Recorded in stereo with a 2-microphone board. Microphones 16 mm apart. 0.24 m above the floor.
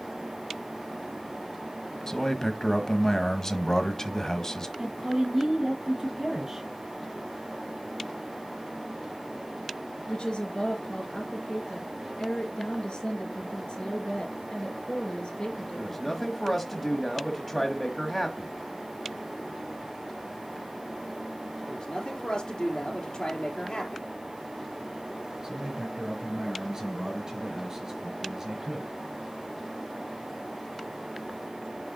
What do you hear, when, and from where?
2.1 s a man speaking: 35° left (ahead or behind), 1.3 m
4.8 s a woman speaking: 40° right (ahead or behind), 4.5 m
10.1 s a woman speaking: 65° left (ahead or behind), 3.5 m
15.8 s a man speaking: 20° left (ahead or behind), 1.3 m
21.7 s a man speaking: 65° left (ahead or behind), 4.5 m
25.4 s a man speaking: 35° right (ahead or behind), 4.5 m